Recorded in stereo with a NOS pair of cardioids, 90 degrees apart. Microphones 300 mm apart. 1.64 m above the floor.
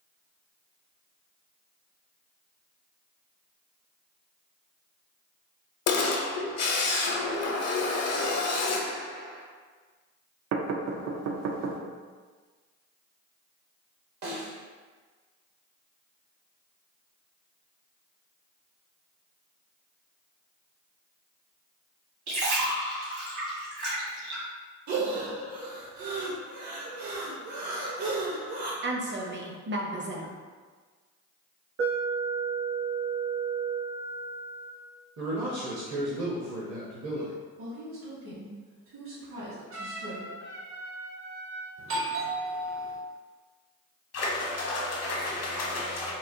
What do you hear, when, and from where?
5.9 s a camera shutter: 55° left, 0.8 m
10.5 s knocking: 60° right, 0.6 m
14.2 s a snare drum: 70° right, 1.2 m
22.3 s a splash: 70° right, 1.8 m
24.9 s breathing: 65° right, 1.1 m
28.8 s a woman speaking: 35° right, 0.8 m
31.8 s an alarm: 65° right, 2.0 m
35.2 s a man speaking: 55° right, 0.9 m
37.6 s a woman speaking: 65° right, 1.7 m
39.7 s a trumpet: 55° right, 1.6 m
41.8 s a doorbell: 45° right, 0.8 m
44.1 s a splash: 60° left, 1.0 m